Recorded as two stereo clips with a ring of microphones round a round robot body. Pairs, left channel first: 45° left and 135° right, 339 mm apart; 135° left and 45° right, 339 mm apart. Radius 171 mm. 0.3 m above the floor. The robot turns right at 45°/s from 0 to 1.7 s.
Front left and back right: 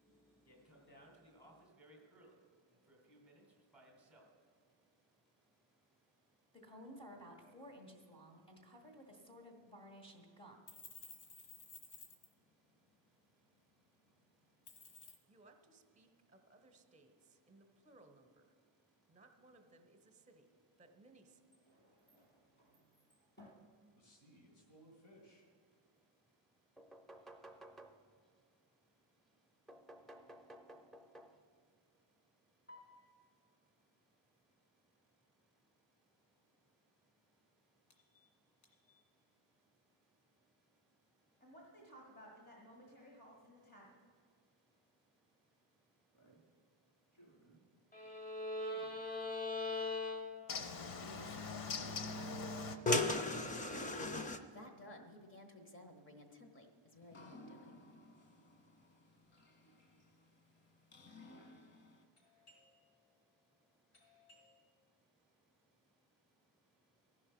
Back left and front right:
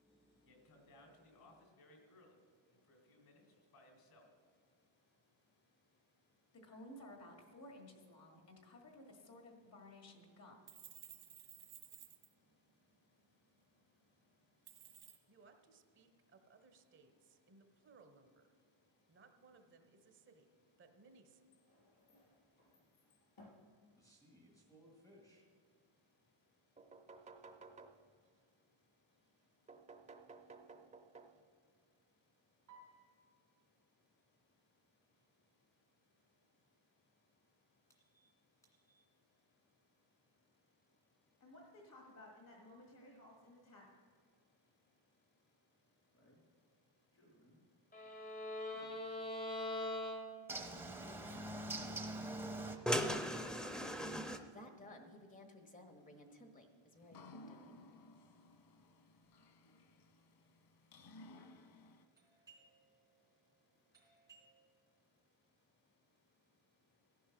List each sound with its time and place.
0.5 s a man speaking: 85° left, 2.5 m; by 4.3 s 140° left, 2.5 m
6.5 s a woman speaking: 115° left, 1.8 m
10.7 s keys jangling: 10° left, 1.4 m
15.3 s a woman speaking: 75° right, 1.1 m
21.5 s a sliding door: 105° left, 3 m
23.9 s a man speaking: 55° left, 2 m
26.8 s knocking: 45° right, 0.7 m
32.7 s a piano: 10° right, 3.5 m
37.9 s a squeak: 55° left, 2 m
41.4 s a woman speaking: 100° left, 1.6 m
46.1 s a man speaking: 85° left, 5 m
47.9 s a violin: 90° left, 1.5 m
50.5 s a bird: 40° left, 0.8 m
52.9 s a drill: 50° left, 0.5 m
54.5 s a woman speaking: 80° left, 1.3 m
57.0 s dripping: 105° left, 0.8 m
62.2 s a doorbell: 35° left, 4 m